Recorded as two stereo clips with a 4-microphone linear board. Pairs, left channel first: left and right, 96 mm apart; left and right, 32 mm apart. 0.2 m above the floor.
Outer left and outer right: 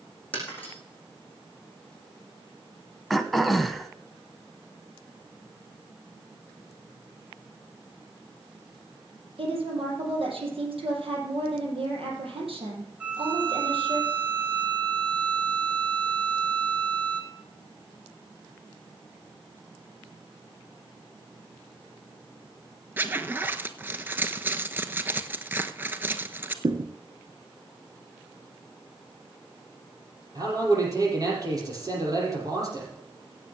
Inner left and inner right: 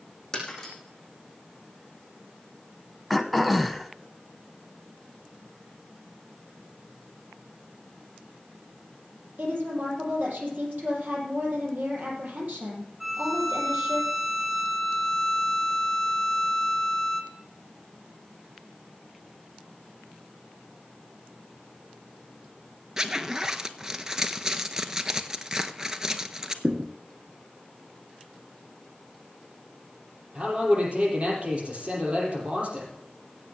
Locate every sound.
0.3 s breaking glass: 20° left (ahead or behind), 6 m
3.1 s throat clearing: centre (ahead or behind), 1.0 m
9.4 s a woman speaking: 70° right (ahead or behind), 5.5 m
13.0 s a violin: 20° right (ahead or behind), 2.5 m
23.0 s a zipper: 20° right (ahead or behind), 0.8 m
26.6 s a thud: 55° right (ahead or behind), 1.4 m
30.4 s a man speaking: 40° right (ahead or behind), 6 m